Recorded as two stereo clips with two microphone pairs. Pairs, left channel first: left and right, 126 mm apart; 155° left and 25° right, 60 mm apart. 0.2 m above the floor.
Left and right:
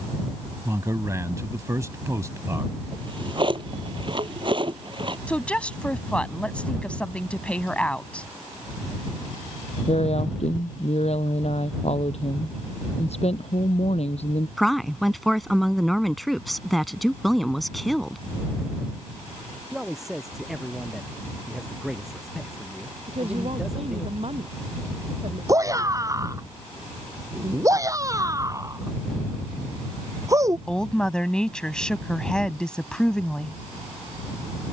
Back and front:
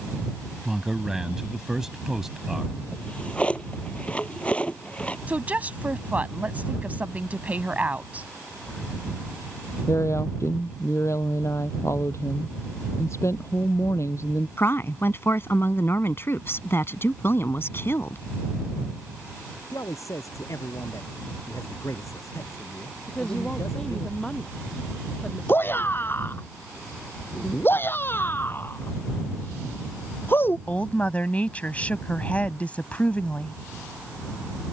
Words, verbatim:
Blanca ran to the first postcard. So just for fun, let's think of something to pay her out. Very often, Muriel and I followed him and spent whole mornings and then... Cry went forth among the Norman troops that Duke William was killed. He always says to everyone that he has the greatest respect for you. Because he won't pay you the money. Hoo-yah! Hoo-yah! Hoo! Old Mother Nature shook her head disapprovingly.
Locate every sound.
0.7 s a man speaking: 100° right
2.9 s a drawer: 140° right
5.3 s a woman speaking: 15° left
9.9 s a woman speaking: 120° left
14.6 s a woman speaking: straight behind
19.7 s a man speaking: straight behind
23.1 s a woman speaking: 130° right
25.5 s a shout: 155° right
30.7 s a woman speaking: 170° left